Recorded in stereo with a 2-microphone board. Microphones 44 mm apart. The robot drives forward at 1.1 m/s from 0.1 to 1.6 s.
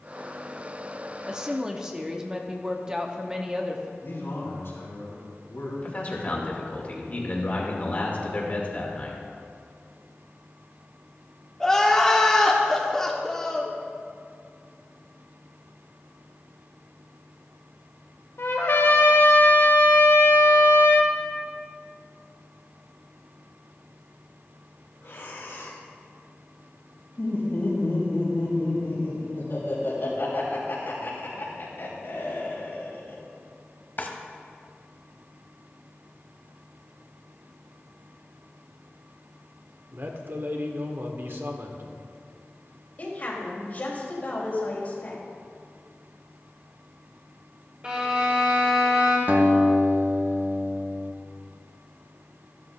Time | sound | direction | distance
1.2 | a woman speaking | 15° right (ahead or behind) | 0.9 m
4.0 | a man speaking | 75° left (ahead or behind) | 4.5 m
5.8 | a man speaking | 40° left (ahead or behind) | 2 m
11.6 | crying | 10° left (ahead or behind) | 1.2 m
18.4 | a trumpet | 75° left (ahead or behind) | 1.4 m
25.0 | breathing | 60° left (ahead or behind) | 1.8 m
27.2 | laughter | 75° left (ahead or behind) | 3.5 m
34.0 | a drawer | 45° left (ahead or behind) | 1.2 m
39.9 | a man speaking | 60° right (ahead or behind) | 1.3 m
43.0 | a woman speaking | 45° left (ahead or behind) | 3 m
47.8 | a violin | 30° right (ahead or behind) | 3 m
49.3 | a guitar | 50° right (ahead or behind) | 1.0 m